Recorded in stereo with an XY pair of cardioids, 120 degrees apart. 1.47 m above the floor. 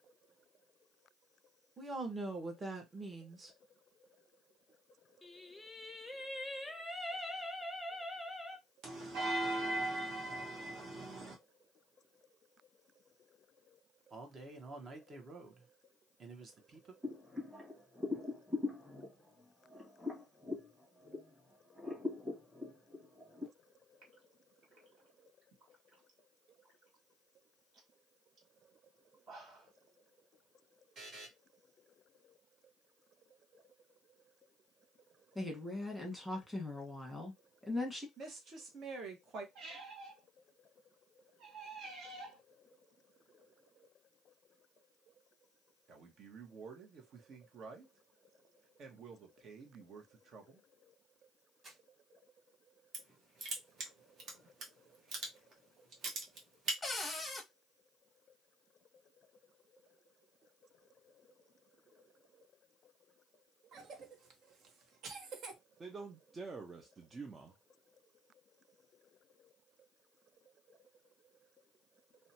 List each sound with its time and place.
1.8 s a woman speaking: 25° right, 1.0 m
5.2 s singing: 10° left, 0.5 m
8.8 s a bell: 65° right, 1.0 m
14.1 s a man speaking: 40° right, 0.9 m
17.0 s boiling: 10° right, 1.2 m
24.0 s a gasp: 60° right, 1.8 m
30.9 s a buzzer: 50° right, 1.1 m
35.4 s a woman speaking: 5° right, 1.2 m
38.2 s a woman speaking: 55° right, 1.0 m
39.5 s a squeak: 70° right, 1.9 m
45.9 s a man speaking: 55° right, 0.9 m
51.6 s crumpling: 30° right, 1.6 m
52.9 s crushing: 55° right, 1.0 m
56.8 s a cupboard door: 10° left, 0.8 m
63.7 s a cough: 60° right, 0.9 m
65.8 s a man speaking: 30° right, 0.5 m